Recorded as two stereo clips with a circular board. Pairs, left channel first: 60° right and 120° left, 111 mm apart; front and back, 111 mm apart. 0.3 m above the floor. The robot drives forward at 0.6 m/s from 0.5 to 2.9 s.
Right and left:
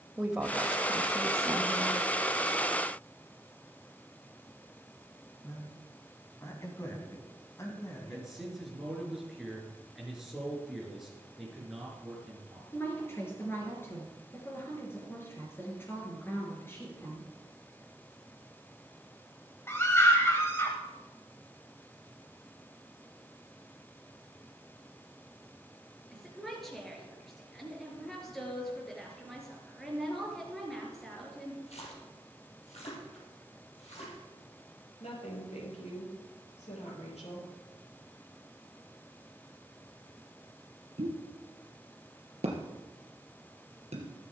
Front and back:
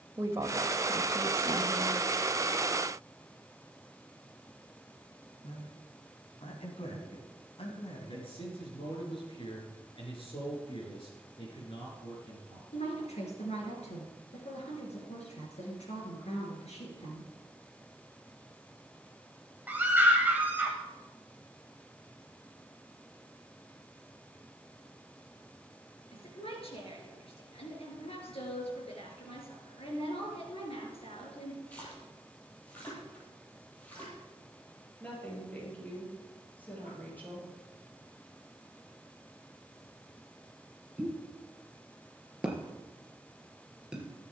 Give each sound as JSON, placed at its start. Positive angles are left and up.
{"t": 0.2, "sound": "a woman speaking", "azimuth_deg": -165, "distance_m": 0.9}
{"t": 5.4, "sound": "a man speaking", "azimuth_deg": 0, "distance_m": 3.0}
{"t": 8.1, "sound": "a man speaking", "azimuth_deg": 35, "distance_m": 5.0}
{"t": 12.7, "sound": "a woman speaking", "azimuth_deg": 10, "distance_m": 5.0}
{"t": 19.7, "sound": "a scream", "azimuth_deg": -115, "distance_m": 1.1}
{"t": 26.1, "sound": "a woman speaking", "azimuth_deg": 30, "distance_m": 4.0}
{"t": 31.7, "sound": "a splash", "azimuth_deg": -75, "distance_m": 4.0}
{"t": 35.0, "sound": "a woman speaking", "azimuth_deg": -75, "distance_m": 7.0}
{"t": 41.0, "sound": "a pop", "azimuth_deg": 100, "distance_m": 3.0}